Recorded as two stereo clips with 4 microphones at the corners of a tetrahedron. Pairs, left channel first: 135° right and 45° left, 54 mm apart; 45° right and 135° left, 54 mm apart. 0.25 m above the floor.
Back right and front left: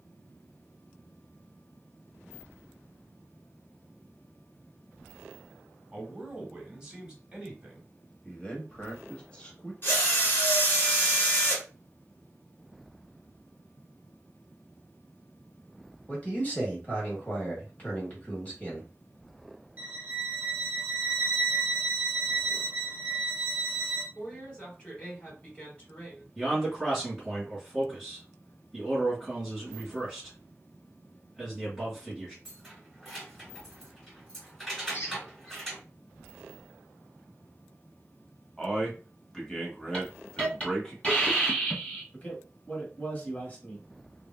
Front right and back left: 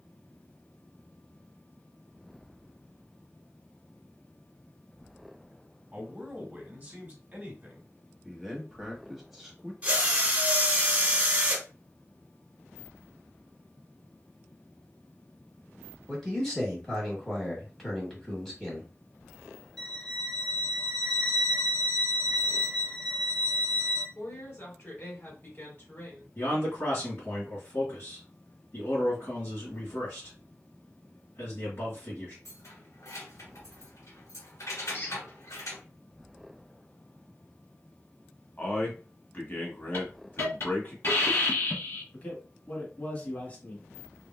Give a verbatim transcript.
A whirlwind seems anything. He then practiced squeak. What do you say? Pod inquired, turning to Coonskin. Four years after Ahab began to reign. Beyond the crossing point or focus, the order of cones is reversed, as the above figure. I began Grant then breaking. Okay, what it was you asked me.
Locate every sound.
5.9 s a man speaking: 105° left, 1.2 m
8.2 s a man speaking: 150° right, 0.9 m
9.8 s a drill: 170° right, 0.9 m
16.1 s a man speaking: 120° right, 1.8 m
19.8 s a violin: 20° left, 1.0 m
24.1 s a woman speaking: 75° right, 2 m
26.4 s a man speaking: 35° right, 1.8 m
32.5 s keys jangling: 50° right, 1.7 m
34.9 s a squeak: 95° right, 1.6 m
38.6 s a man speaking: 60° right, 1.2 m
39.9 s a hiss: 70° right, 1.9 m
42.1 s a man speaking: 90° right, 1.2 m